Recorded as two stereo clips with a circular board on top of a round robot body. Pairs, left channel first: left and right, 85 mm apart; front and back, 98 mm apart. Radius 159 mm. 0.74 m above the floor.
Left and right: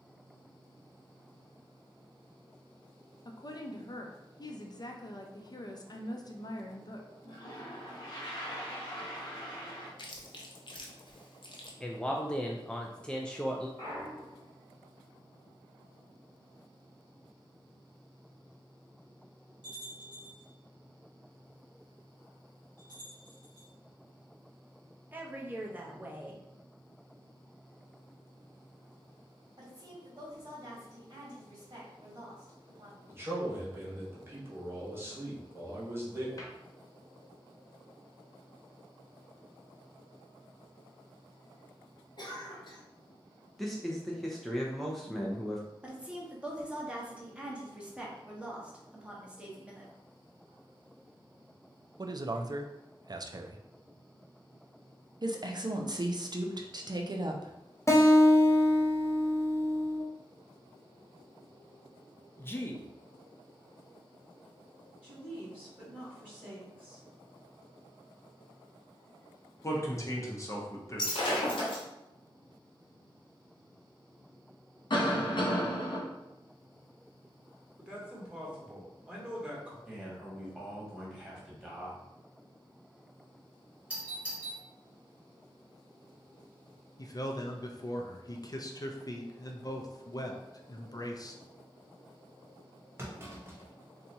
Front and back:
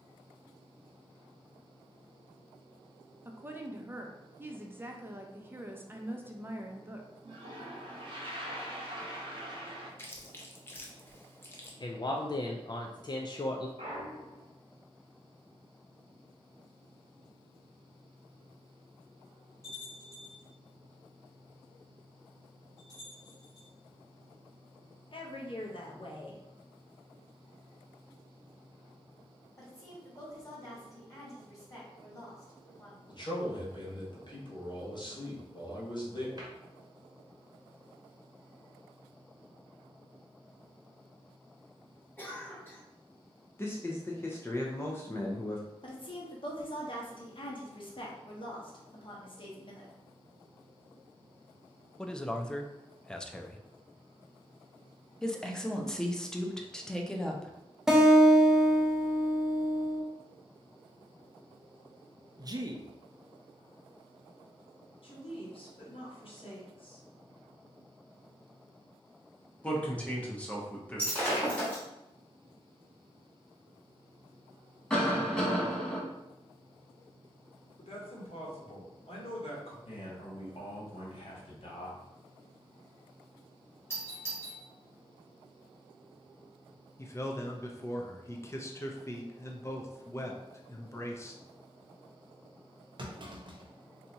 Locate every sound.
3.2 s a woman speaking: 115° left, 0.6 m
7.2 s a toilet flushing: 140° left, 0.7 m
10.0 s chewing: 65° left, 0.8 m
11.8 s a man speaking: 15° left, 0.5 m
13.8 s a clunk: 155° left, 0.6 m
19.6 s a bell: 60° right, 0.6 m
25.1 s a woman speaking: 20° right, 0.9 m
29.6 s a woman speaking: 55° right, 1.6 m
33.1 s a man speaking: 30° right, 1.5 m
36.4 s a cupboard door: 135° left, 0.9 m
42.2 s a cough: 70° left, 1.1 m
43.6 s a man speaking: 5° left, 0.8 m
45.8 s a woman speaking: 15° right, 1.2 m
52.0 s a man speaking: 80° right, 0.5 m
55.2 s a woman speaking: 80° right, 0.7 m
57.9 s a guitar: 105° left, 1.0 m
62.4 s a man speaking: 145° left, 0.7 m
65.0 s a woman speaking: 15° right, 1.7 m
69.6 s a man speaking: 70° left, 1.0 m
71.0 s breaking glass: 75° left, 0.8 m
74.9 s a cough: 85° left, 1.6 m
77.8 s a man speaking: 10° right, 1.4 m
79.8 s a man speaking: 5° right, 1.7 m
83.9 s a doorbell: 30° right, 1.8 m
87.0 s a man speaking: 55° left, 0.6 m
93.0 s a clunk: 150° right, 0.8 m